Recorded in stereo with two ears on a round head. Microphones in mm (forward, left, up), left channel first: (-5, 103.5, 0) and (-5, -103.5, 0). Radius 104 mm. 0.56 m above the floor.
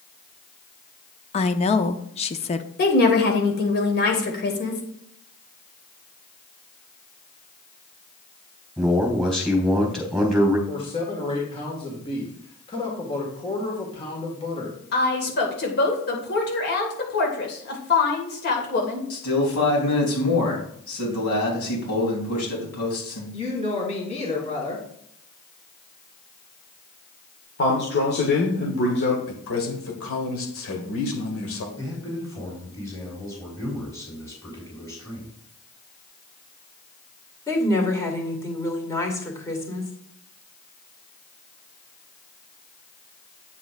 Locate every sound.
1.3 s a woman speaking: 25° left (ahead or behind), 0.6 m
2.8 s a woman speaking: 45° left (ahead or behind), 2 m
8.8 s a man speaking: centre (ahead or behind), 3 m
10.7 s a man speaking: 25° left (ahead or behind), 1.9 m
14.9 s a woman speaking: 45° left (ahead or behind), 2.5 m
19.1 s a man speaking: 70° left (ahead or behind), 4.5 m
23.3 s a woman speaking: 30° left (ahead or behind), 4.5 m
27.6 s a man speaking: 50° left (ahead or behind), 1.6 m
29.3 s a man speaking: 65° left (ahead or behind), 2.5 m
31.8 s a man speaking: 15° left (ahead or behind), 5 m
37.5 s a woman speaking: 15° left (ahead or behind), 2 m